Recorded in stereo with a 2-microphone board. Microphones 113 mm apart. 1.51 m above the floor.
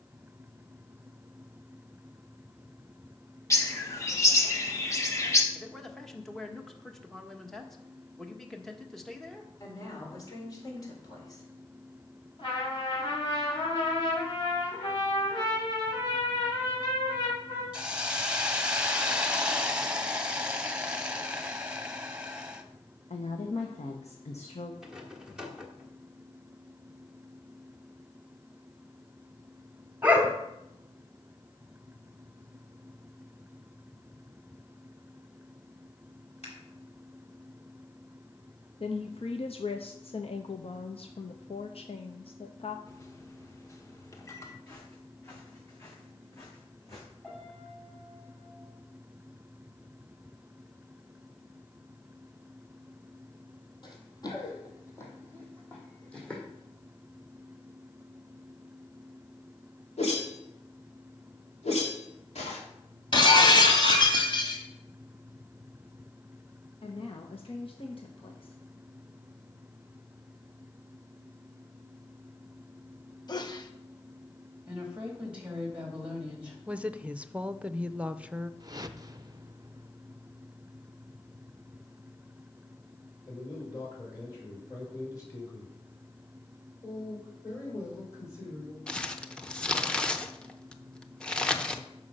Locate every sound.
3.5 s a bird: 25° left (ahead or behind), 1.5 m
5.5 s a man speaking: 5° left (ahead or behind), 1.4 m
9.6 s a woman speaking: 35° left (ahead or behind), 4.5 m
12.4 s a trumpet: 50° left (ahead or behind), 5.5 m
17.7 s a hiss: 10° right (ahead or behind), 1.0 m
23.1 s a woman speaking: 85° left, 1.2 m
24.8 s a rattle: 5° right (ahead or behind), 1.5 m
30.0 s a dog barking: 15° right (ahead or behind), 2.5 m
36.4 s scissors: 90° left, 4.5 m
38.8 s a woman speaking: 60° left (ahead or behind), 0.7 m
42.9 s a microwave: 30° left (ahead or behind), 1.5 m
44.7 s footsteps: 20° left (ahead or behind), 5.5 m; by 47.1 s 25° left (ahead or behind), 4.5 m
47.2 s a piano: 30° left (ahead or behind), 7 m
53.8 s running footsteps: 40° left (ahead or behind), 3 m; by 56.4 s 10° left (ahead or behind), 4 m
60.0 s a whoosh: 80° left, 3 m
63.1 s breaking glass: 45° left (ahead or behind), 2 m
66.8 s a woman speaking: 55° left (ahead or behind), 1.2 m
73.3 s a sneeze: 40° left (ahead or behind), 1.2 m
74.7 s a woman speaking: 10° right (ahead or behind), 2.5 m
76.7 s a woman speaking: 10° right (ahead or behind), 0.7 m
78.6 s a whoosh: 35° right (ahead or behind), 0.6 m
83.3 s a man speaking: 30° left (ahead or behind), 6 m
88.9 s crumpling: 10° left (ahead or behind), 0.8 m